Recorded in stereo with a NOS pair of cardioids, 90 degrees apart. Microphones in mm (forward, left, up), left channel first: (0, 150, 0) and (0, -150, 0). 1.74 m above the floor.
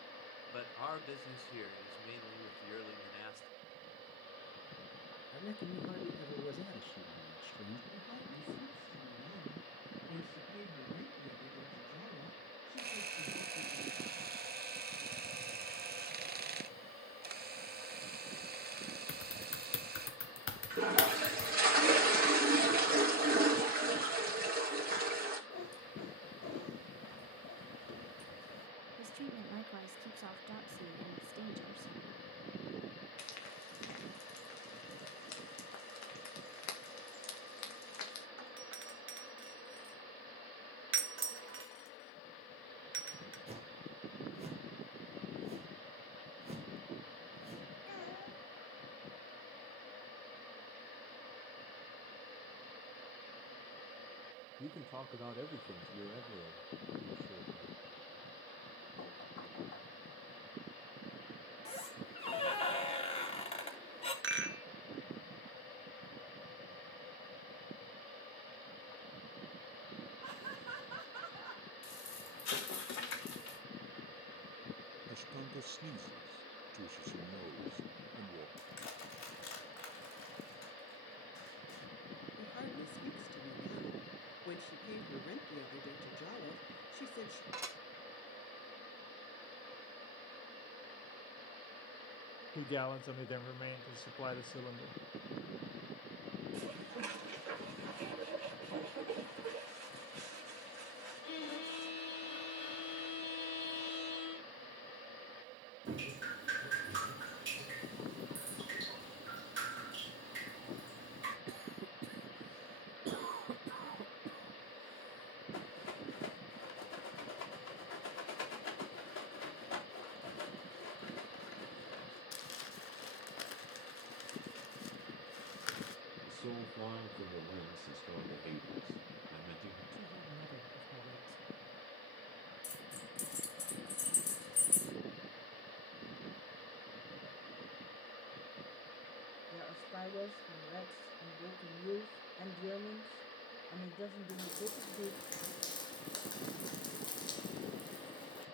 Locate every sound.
0.5 s a man speaking: 60° left, 1.5 m
5.3 s a man speaking: 40° left, 1.8 m
7.9 s a woman speaking: 65° left, 5 m
12.8 s a camera shutter: 35° right, 0.7 m
19.1 s typing on a keyboard: 45° left, 1.8 m
20.7 s a toilet flushing: 30° right, 2.5 m
25.5 s a cat meowing: 55° left, 4 m
29.0 s a woman speaking: 65° right, 1.1 m
33.2 s frying: 70° left, 2 m
38.4 s a doorbell: 40° right, 1.2 m
43.5 s a whoosh: 20° right, 1.8 m
47.9 s a child speaking: 65° left, 5 m
54.6 s a man speaking: 10° right, 0.8 m
59.0 s knocking: 60° left, 3.5 m
61.6 s a squeak: 20° left, 2.5 m
64.2 s a rattle: 40° right, 1.5 m
70.2 s laughter: 60° right, 2.5 m
71.8 s an explosion: 60° left, 3 m
75.1 s a man speaking: 35° right, 0.6 m
78.6 s crushing: 60° left, 4 m
82.4 s a woman speaking: 35° left, 1.4 m
87.5 s dishes clattering: 10° right, 2.5 m
92.5 s a man speaking: 15° left, 0.7 m
96.5 s dishes clattering: 60° right, 2.5 m
101.2 s a violin: 60° left, 3.5 m
105.8 s dripping: 40° right, 2.5 m
111.5 s a cough: 45° right, 0.6 m
115.5 s a rattle: 55° left, 3.5 m
122.3 s crumpling: 45° left, 0.9 m
126.3 s a man speaking: 60° right, 1.2 m
129.9 s a man speaking: 45° right, 1.1 m
132.6 s keys jangling: 70° left, 4 m
139.5 s a woman speaking: 10° left, 2.0 m
144.3 s dripping: 15° left, 1.2 m